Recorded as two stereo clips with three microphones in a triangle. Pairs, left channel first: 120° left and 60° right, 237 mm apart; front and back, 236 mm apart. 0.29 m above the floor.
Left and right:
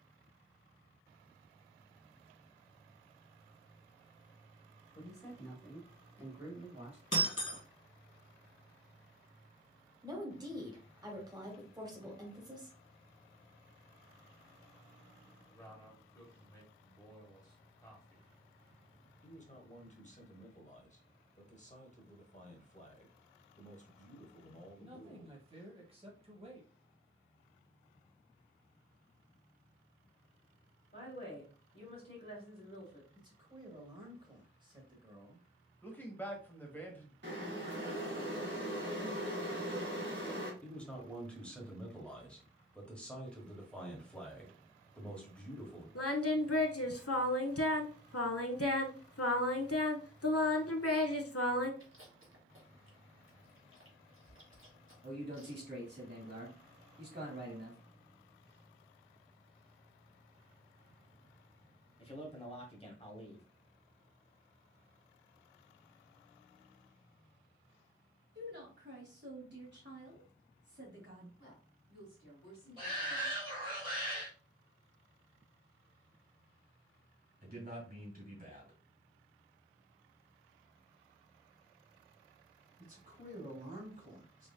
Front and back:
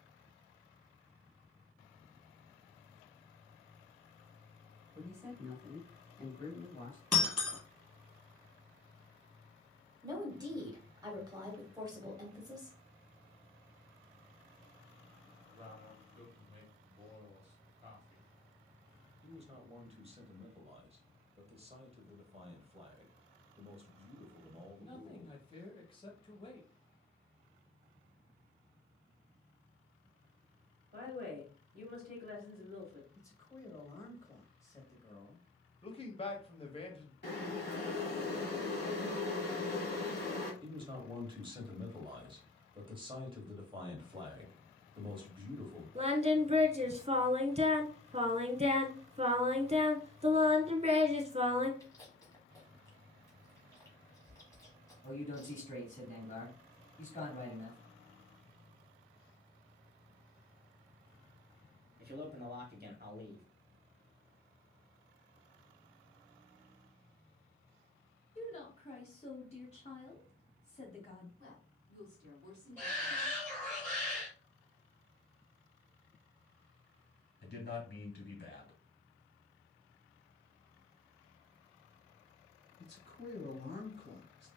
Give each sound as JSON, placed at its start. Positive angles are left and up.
{"t": 5.0, "sound": "a man speaking", "azimuth_deg": 145, "distance_m": 1.2}
{"t": 7.1, "sound": "breaking glass", "azimuth_deg": 90, "distance_m": 1.9}
{"t": 10.0, "sound": "a woman speaking", "azimuth_deg": -120, "distance_m": 1.2}
{"t": 15.5, "sound": "a man speaking", "azimuth_deg": 175, "distance_m": 1.3}
{"t": 19.2, "sound": "a man speaking", "azimuth_deg": 140, "distance_m": 1.0}
{"t": 24.8, "sound": "a man speaking", "azimuth_deg": -35, "distance_m": 1.2}
{"t": 30.9, "sound": "a woman speaking", "azimuth_deg": 150, "distance_m": 1.6}
{"t": 33.1, "sound": "a man speaking", "azimuth_deg": -50, "distance_m": 1.2}
{"t": 35.8, "sound": "a man speaking", "azimuth_deg": 45, "distance_m": 1.0}
{"t": 37.2, "sound": "boiling", "azimuth_deg": -35, "distance_m": 1.7}
{"t": 40.6, "sound": "a man speaking", "azimuth_deg": -160, "distance_m": 1.2}
{"t": 46.0, "sound": "singing", "azimuth_deg": 115, "distance_m": 0.6}
{"t": 51.8, "sound": "chewing", "azimuth_deg": -75, "distance_m": 1.2}
{"t": 55.0, "sound": "a man speaking", "azimuth_deg": -45, "distance_m": 2.0}
{"t": 62.0, "sound": "a man speaking", "azimuth_deg": 175, "distance_m": 1.1}
{"t": 68.3, "sound": "a woman speaking", "azimuth_deg": -50, "distance_m": 1.5}
{"t": 71.4, "sound": "a woman speaking", "azimuth_deg": 150, "distance_m": 1.7}
{"t": 72.8, "sound": "a shout", "azimuth_deg": -65, "distance_m": 1.6}
{"t": 77.4, "sound": "a man speaking", "azimuth_deg": -25, "distance_m": 2.5}
{"t": 82.8, "sound": "a man speaking", "azimuth_deg": -20, "distance_m": 2.0}